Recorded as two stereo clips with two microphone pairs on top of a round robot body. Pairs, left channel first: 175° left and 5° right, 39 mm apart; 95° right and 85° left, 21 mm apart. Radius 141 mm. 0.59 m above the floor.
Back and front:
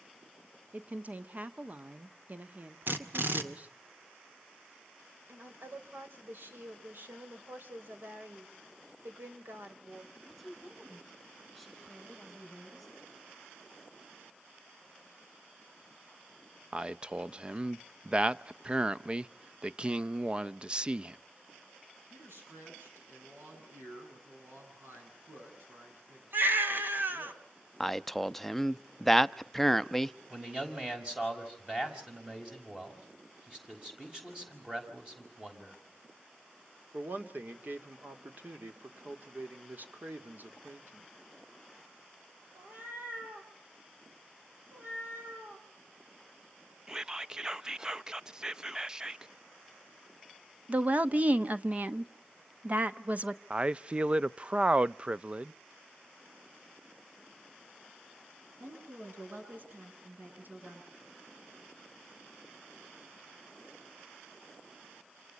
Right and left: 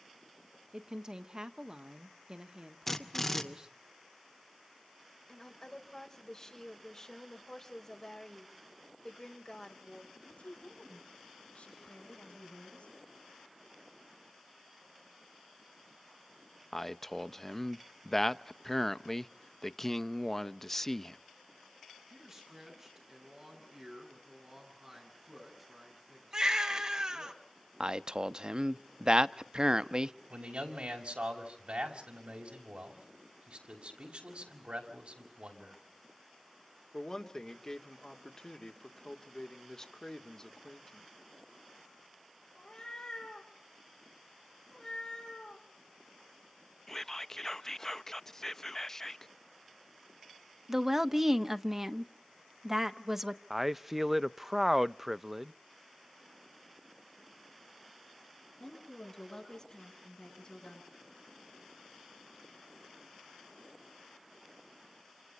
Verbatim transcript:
It contained half a line in a hand perfectly British. And on other parts of the shield were shown the horses of Ares, the grim god of war. What do you think of it? She friendly as he was. I told him that apparently the king wanted to see him. Peter scrunched a long ear with a long hind foot, trying to think of something to spread. I told him that apparently when the young man saw this vast and amazing wealth, he stood speechless and breathless with wonder. For one thing, it gave him opportunity for cultivating Miss Craven's acquaintance. The well-being of man, that was what... I feel it a proud privilege. Men flew into a well-placed path and went until dawn.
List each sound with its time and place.
0.7 s a woman speaking: 35° left, 1.5 m
2.9 s a drill: 20° right, 2.5 m
5.3 s a woman speaking: 30° right, 3.5 m
10.1 s a woman speaking: 85° right, 6.5 m
16.7 s a man speaking: 35° right, 0.8 m
22.1 s a man speaking: 15° left, 9.5 m
26.3 s a baby crying: 30° left, 1.9 m
27.8 s a man speaking: 95° left, 0.8 m
30.3 s a man speaking: 65° left, 5.5 m
36.9 s a man speaking: 35° right, 2.5 m
42.5 s a cat meowing: 35° right, 4 m
46.9 s whispering: 55° right, 0.7 m
50.7 s a woman speaking: 20° left, 1.3 m
53.5 s a man speaking: 15° left, 0.6 m
58.6 s a woman speaking: 40° right, 8 m